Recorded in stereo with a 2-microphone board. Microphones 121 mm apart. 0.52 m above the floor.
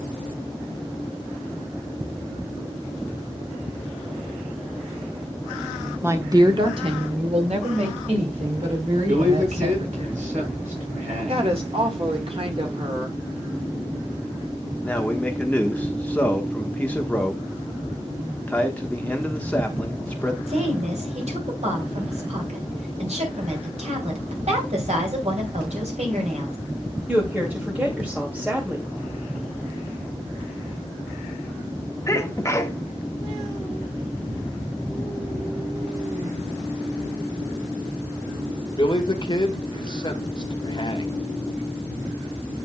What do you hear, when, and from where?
6.0 s a woman speaking: 20° right (ahead or behind), 1.1 m; by 10.1 s 60° right (ahead or behind), 4 m
9.1 s a man speaking: 80° right, 4.5 m
11.3 s a woman speaking: 50° right (ahead or behind), 1.9 m
14.8 s a man speaking: 10° left (ahead or behind), 1.2 m
20.5 s a woman speaking: 65° right (ahead or behind), 3 m
27.1 s a woman speaking: 5° right (ahead or behind), 2 m
32.1 s a sneeze: 25° left (ahead or behind), 1.1 m
38.8 s a man speaking: 40° left (ahead or behind), 1.6 m